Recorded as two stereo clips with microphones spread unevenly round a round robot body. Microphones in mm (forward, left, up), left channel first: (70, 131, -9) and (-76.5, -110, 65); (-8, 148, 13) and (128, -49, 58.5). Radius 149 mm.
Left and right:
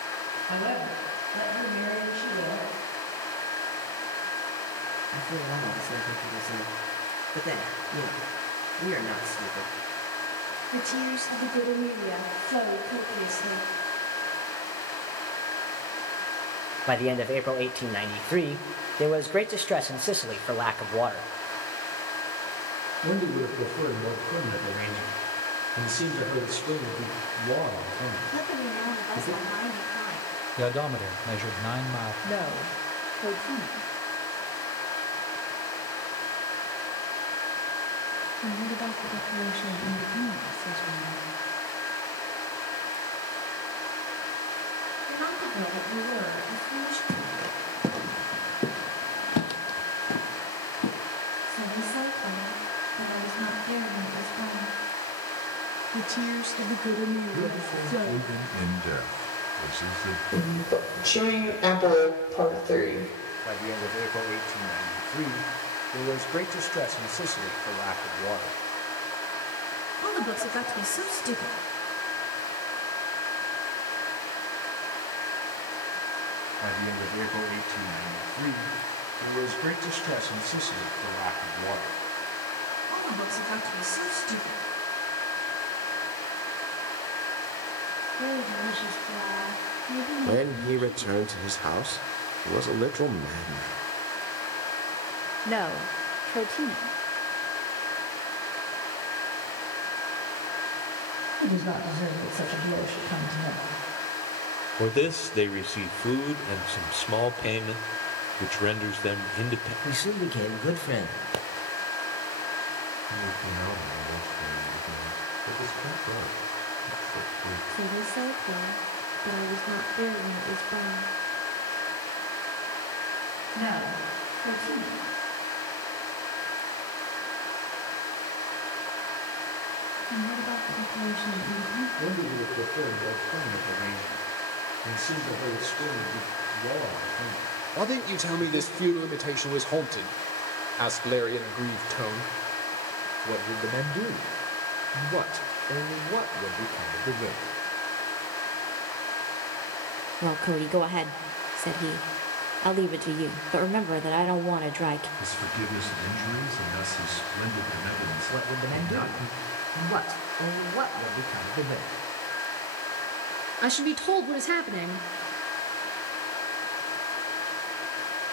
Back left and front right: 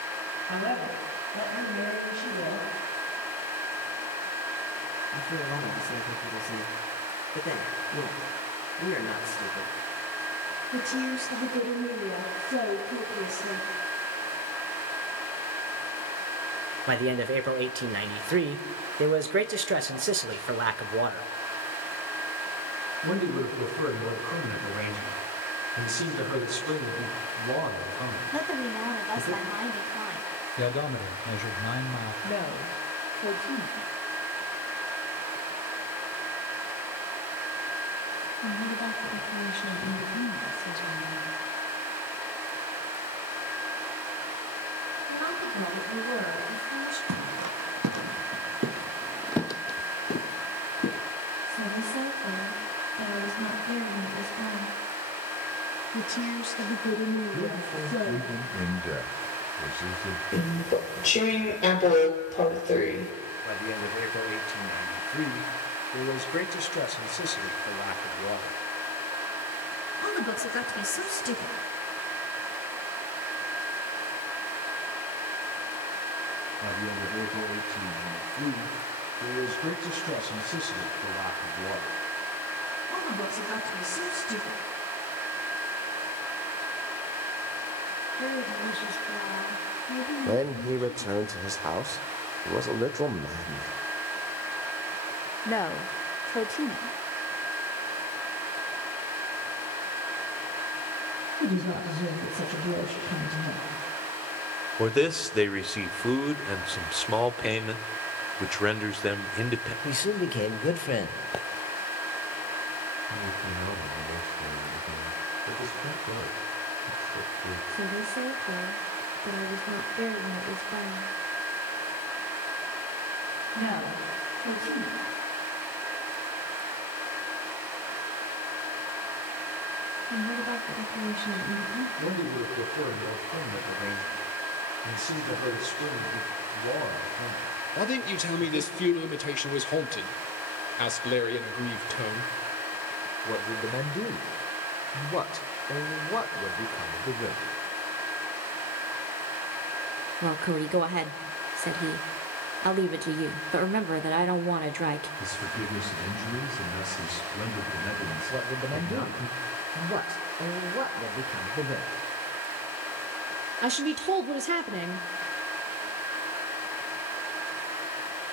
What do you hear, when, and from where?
0.5 s a woman speaking: 85° right, 9.5 m
5.1 s a man speaking: 175° right, 4.5 m
10.7 s a woman speaking: 110° right, 6.5 m
16.9 s a man speaking: 25° right, 1.3 m
23.0 s a man speaking: 60° right, 4.5 m
28.3 s a woman speaking: 30° left, 3.5 m
30.6 s a man speaking: 140° left, 1.3 m
32.2 s a woman speaking: 125° left, 1.6 m
38.4 s a woman speaking: 125° left, 5.5 m
45.1 s a woman speaking: 70° right, 3 m
47.1 s footsteps: 65° right, 1.7 m; by 51.0 s 80° left, 1.7 m
51.5 s a woman speaking: 85° right, 6 m
55.9 s a woman speaking: straight behind, 4.5 m
57.3 s a man speaking: 145° right, 1.4 m
60.3 s chewing: 110° left, 1.9 m
63.5 s a man speaking: 125° left, 2 m
70.0 s a woman speaking: 105° left, 5 m
76.6 s a man speaking: 130° right, 3 m
82.9 s a woman speaking: 145° right, 5.5 m
88.2 s a woman speaking: 165° left, 3 m
90.3 s a man speaking: 140° right, 0.8 m
95.5 s a woman speaking: 100° left, 0.9 m
101.4 s a woman speaking: 115° right, 3 m
104.8 s a man speaking: 45° left, 1.1 m
109.8 s a man speaking: 85° left, 1.3 m
111.3 s a pop: 155° right, 1.0 m
113.1 s a man speaking: 90° right, 2 m
117.7 s a woman speaking: 90° right, 1.3 m
123.5 s a woman speaking: 90° right, 6 m
130.1 s a woman speaking: 5° left, 2.5 m
132.0 s a man speaking: 65° right, 5.5 m
137.8 s a man speaking: 150° left, 1.1 m
143.2 s a man speaking: 170° left, 1.4 m
150.2 s a woman speaking: 60° right, 0.9 m
155.2 s a man speaking: 150° right, 5 m
158.3 s a man speaking: 130° right, 1.3 m
163.6 s a woman speaking: 100° right, 0.9 m